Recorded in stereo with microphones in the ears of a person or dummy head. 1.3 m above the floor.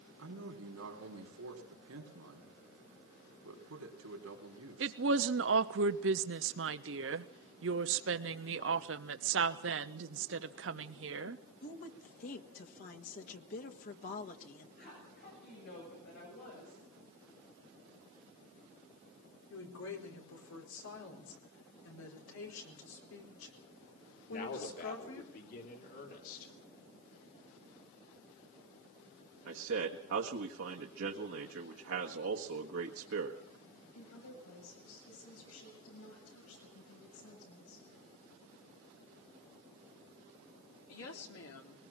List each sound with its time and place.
0.2 s a man speaking: 85° right, 4 m
4.8 s a woman speaking: 65° right (ahead or behind), 1.0 m
11.6 s a woman speaking: 50° left (ahead or behind), 1.7 m
14.8 s a woman speaking: 50° left (ahead or behind), 7.5 m
19.5 s a woman speaking: 75° left (ahead or behind), 4.5 m
24.3 s a man speaking: 55° left (ahead or behind), 3 m
29.5 s a man speaking: 70° right (ahead or behind), 1.5 m
34.0 s a woman speaking: 90° left, 7 m
40.9 s a woman speaking: 85° left, 3.5 m